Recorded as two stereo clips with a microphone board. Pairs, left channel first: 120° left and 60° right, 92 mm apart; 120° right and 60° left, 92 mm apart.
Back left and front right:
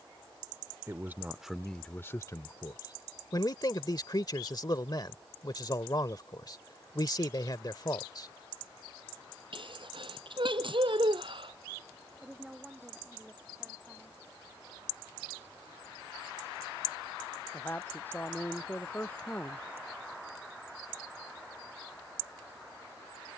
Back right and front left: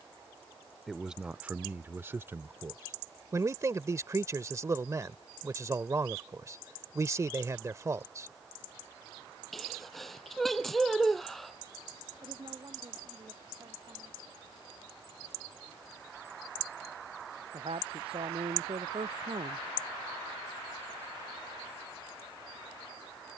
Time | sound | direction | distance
0.9 | a man speaking | 25° right | ?
3.3 | a man speaking | 105° left | ?
9.5 | a sneeze | 30° right | ?
12.2 | a woman speaking | 20° left | ?
17.5 | a man speaking | 50° left | ?